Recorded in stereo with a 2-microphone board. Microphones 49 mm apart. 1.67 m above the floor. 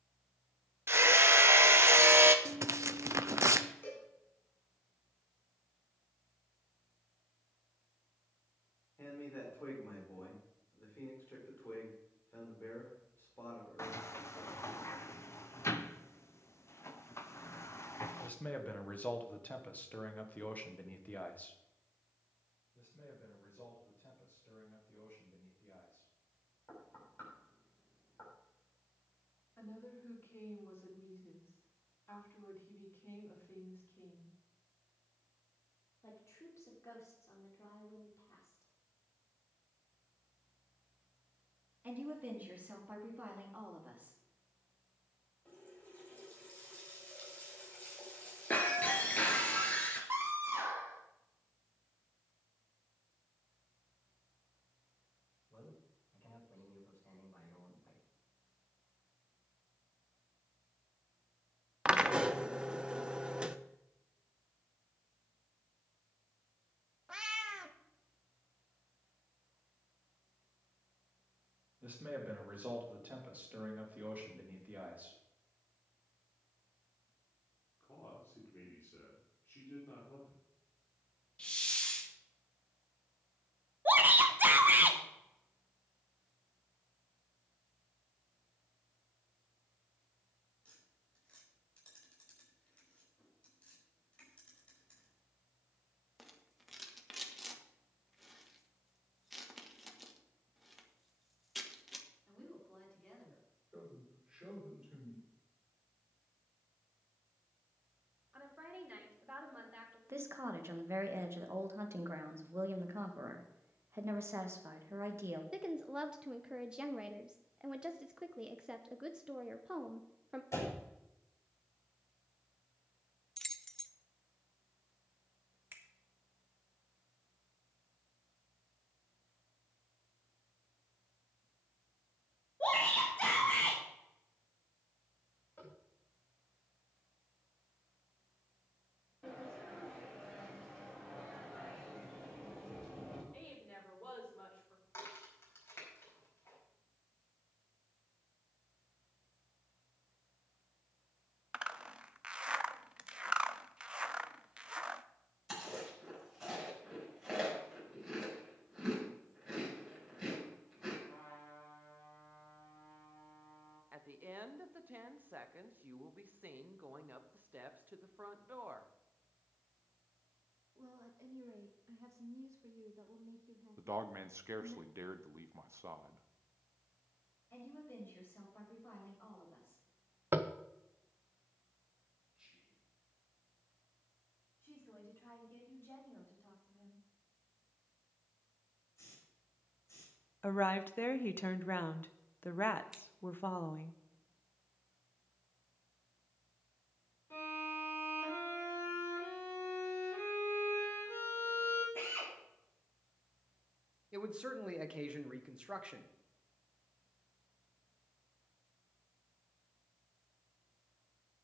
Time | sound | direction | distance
0.9 | hammering | 55° right (ahead or behind) | 0.8 m
2.5 | tearing paper | 75° right (ahead or behind) | 0.6 m
3.8 | a cowbell | 45° left (ahead or behind) | 4 m
9.0 | a man speaking | 50° left (ahead or behind) | 5 m
13.8 | a sliding door | 65° left (ahead or behind) | 0.8 m
18.2 | a man speaking | 35° left (ahead or behind) | 1.5 m
22.7 | a man speaking | 45° left (ahead or behind) | 5.5 m
26.7 | knocking | 55° left (ahead or behind) | 7 m
29.6 | a woman speaking | 55° left (ahead or behind) | 4.5 m
36.0 | a woman speaking | 85° left | 4.5 m
41.8 | a woman speaking | 35° right (ahead or behind) | 3.5 m
45.5 | a running tap | 35° left (ahead or behind) | 5.5 m
48.5 | breaking glass | 35° left (ahead or behind) | 2.5 m
50.1 | a scream | 60° right (ahead or behind) | 2.5 m
55.5 | a man speaking | 55° left (ahead or behind) | 7.5 m
61.9 | a drill | 20° right (ahead or behind) | 0.7 m
67.1 | a cat meowing | 15° right (ahead or behind) | 0.9 m
71.8 | a man speaking | 35° right (ahead or behind) | 3.5 m
77.8 | a man speaking | 45° left (ahead or behind) | 4 m
81.4 | a hiss | 20° left (ahead or behind) | 1.5 m
83.8 | a shout | 40° right (ahead or behind) | 1.5 m
90.7 | tapping | 25° left (ahead or behind) | 5 m
96.2 | a rattle | centre (ahead or behind) | 1.4 m
102.3 | a woman speaking | 15° left (ahead or behind) | 5 m
103.7 | a man speaking | 15° right (ahead or behind) | 7 m
108.3 | a woman speaking | 25° right (ahead or behind) | 3 m
110.1 | a woman speaking | 60° right (ahead or behind) | 1.7 m
115.5 | a woman speaking | 20° right (ahead or behind) | 0.8 m
120.5 | a door slam | 75° left (ahead or behind) | 5 m
123.4 | keys jangling | 10° left (ahead or behind) | 0.6 m
125.7 | a finger snap | 50° right (ahead or behind) | 1.3 m
132.6 | a shout | 30° left (ahead or behind) | 1.8 m
135.6 | tapping | 50° left (ahead or behind) | 7.5 m
139.2 | a sliding door | 10° left (ahead or behind) | 5.5 m
143.3 | a woman speaking | 30° left (ahead or behind) | 5 m
144.8 | a crack | 60° left (ahead or behind) | 5 m
151.5 | a zipper | 20° right (ahead or behind) | 0.5 m
155.5 | chewing | 5° right (ahead or behind) | 6 m
161.1 | a trumpet | 60° left (ahead or behind) | 3.5 m
163.9 | a woman speaking | 40° right (ahead or behind) | 1.1 m
170.8 | a woman speaking | 85° right | 2.5 m
173.8 | a man speaking | 65° right (ahead or behind) | 0.8 m
177.5 | a woman speaking | 50° left (ahead or behind) | 7 m
180.3 | tapping | 50° right (ahead or behind) | 0.8 m
182.3 | whispering | 15° right (ahead or behind) | 6 m
184.6 | a woman speaking | 50° left (ahead or behind) | 5 m
189.0 | a hiss | 75° left (ahead or behind) | 4.5 m
190.4 | a woman speaking | 45° left (ahead or behind) | 0.7 m
192.9 | scissors | 15° right (ahead or behind) | 1.5 m
197.3 | a violin | 55° left (ahead or behind) | 7 m
201.9 | a drill | 55° left (ahead or behind) | 4.5 m
204.1 | a man speaking | 20° right (ahead or behind) | 1.3 m